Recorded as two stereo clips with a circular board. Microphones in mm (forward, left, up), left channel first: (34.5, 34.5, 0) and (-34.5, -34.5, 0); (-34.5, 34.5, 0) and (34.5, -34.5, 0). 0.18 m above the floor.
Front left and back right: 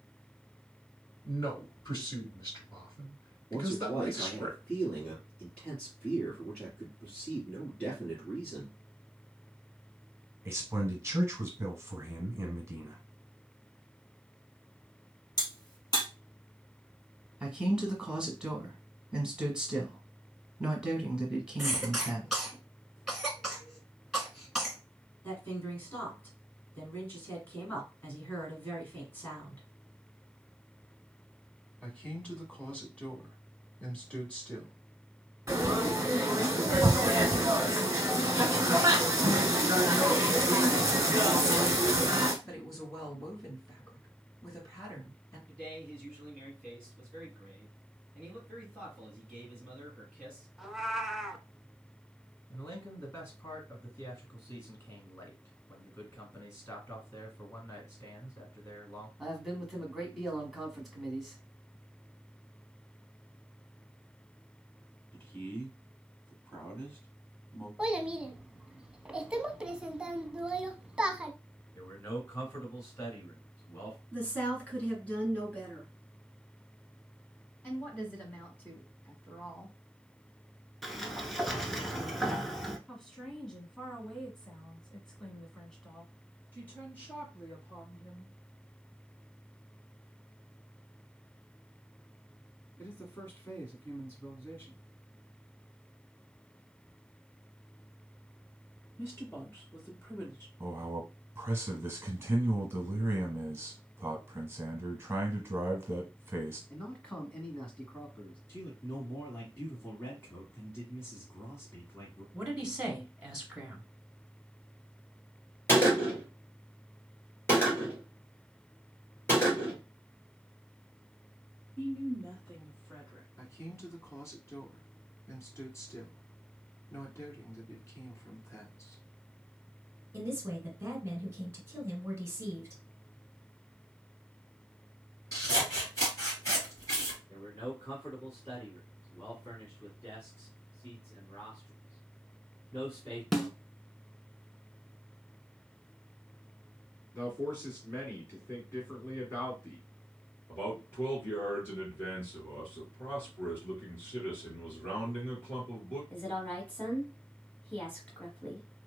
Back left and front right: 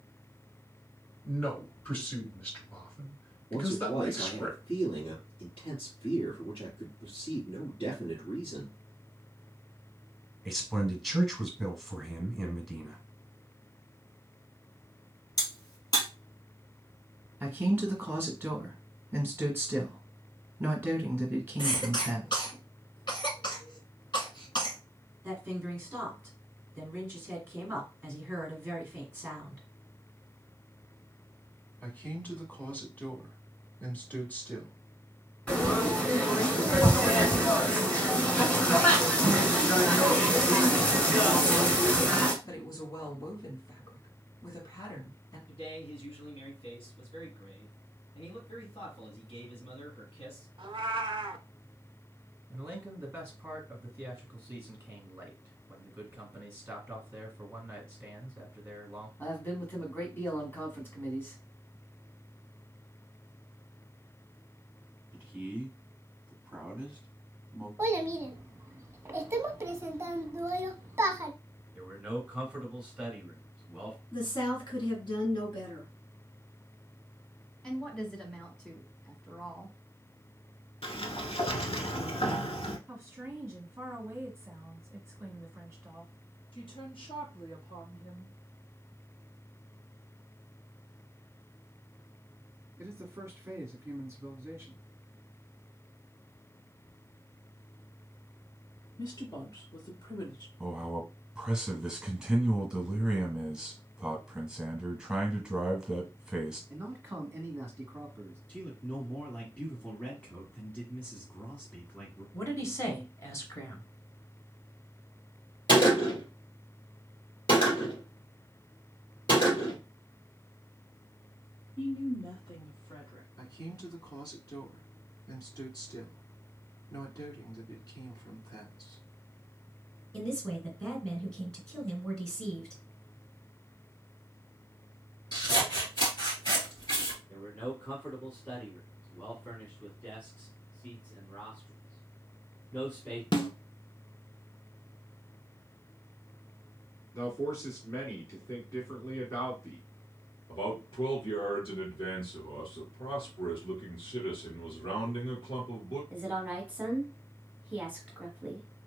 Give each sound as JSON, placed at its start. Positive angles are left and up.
{"t": 1.2, "sound": "a man speaking", "azimuth_deg": 75, "distance_m": 1.9}
{"t": 3.5, "sound": "a man speaking", "azimuth_deg": 120, "distance_m": 2.5}
{"t": 10.4, "sound": "a man speaking", "azimuth_deg": -135, "distance_m": 1.1}
{"t": 15.4, "sound": "a crack", "azimuth_deg": 90, "distance_m": 2.5}
{"t": 17.4, "sound": "a man speaking", "azimuth_deg": -65, "distance_m": 1.2}
{"t": 21.6, "sound": "a cough", "azimuth_deg": 135, "distance_m": 1.7}
{"t": 25.2, "sound": "a woman speaking", "azimuth_deg": 5, "distance_m": 1.8}
{"t": 31.8, "sound": "a man speaking", "azimuth_deg": 95, "distance_m": 1.2}
{"t": 35.5, "sound": "frying", "azimuth_deg": -155, "distance_m": 1.1}
{"t": 42.4, "sound": "a woman speaking", "azimuth_deg": 95, "distance_m": 3.0}
{"t": 45.5, "sound": "a man speaking", "azimuth_deg": 125, "distance_m": 3.0}
{"t": 50.6, "sound": "a cat meowing", "azimuth_deg": -45, "distance_m": 0.5}
{"t": 52.5, "sound": "a man speaking", "azimuth_deg": 10, "distance_m": 1.8}
{"t": 59.2, "sound": "a man speaking", "azimuth_deg": 135, "distance_m": 1.2}
{"t": 65.1, "sound": "a man speaking", "azimuth_deg": 15, "distance_m": 1.6}
{"t": 67.8, "sound": "a child speaking", "azimuth_deg": -65, "distance_m": 0.6}
{"t": 71.8, "sound": "a man speaking", "azimuth_deg": 30, "distance_m": 1.7}
{"t": 74.1, "sound": "a woman speaking", "azimuth_deg": 120, "distance_m": 2.5}
{"t": 77.6, "sound": "a woman speaking", "azimuth_deg": 65, "distance_m": 1.2}
{"t": 80.8, "sound": "a sliding door", "azimuth_deg": 135, "distance_m": 0.6}
{"t": 82.9, "sound": "a woman speaking", "azimuth_deg": -30, "distance_m": 1.3}
{"t": 86.5, "sound": "a woman speaking", "azimuth_deg": 115, "distance_m": 2.5}
{"t": 92.8, "sound": "a man speaking", "azimuth_deg": -5, "distance_m": 1.4}
{"t": 99.0, "sound": "a woman speaking", "azimuth_deg": 100, "distance_m": 2.5}
{"t": 100.6, "sound": "a man speaking", "azimuth_deg": -115, "distance_m": 1.3}
{"t": 106.7, "sound": "a man speaking", "azimuth_deg": -20, "distance_m": 1.3}
{"t": 108.5, "sound": "a man speaking", "azimuth_deg": 75, "distance_m": 1.2}
{"t": 112.3, "sound": "a man speaking", "azimuth_deg": 150, "distance_m": 1.2}
{"t": 115.7, "sound": "a gunshot", "azimuth_deg": 110, "distance_m": 2.5}
{"t": 121.8, "sound": "a woman speaking", "azimuth_deg": 115, "distance_m": 2.0}
{"t": 123.4, "sound": "a man speaking", "azimuth_deg": 95, "distance_m": 1.8}
{"t": 130.1, "sound": "a woman speaking", "azimuth_deg": -150, "distance_m": 1.4}
{"t": 135.3, "sound": "scissors", "azimuth_deg": 100, "distance_m": 2.5}
{"t": 137.3, "sound": "a man speaking", "azimuth_deg": 80, "distance_m": 1.5}
{"t": 143.3, "sound": "a snare drum", "azimuth_deg": 135, "distance_m": 0.7}
{"t": 147.1, "sound": "a man speaking", "azimuth_deg": 95, "distance_m": 1.6}
{"t": 150.5, "sound": "a man speaking", "azimuth_deg": 110, "distance_m": 2.5}
{"t": 156.1, "sound": "a woman speaking", "azimuth_deg": 5, "distance_m": 1.3}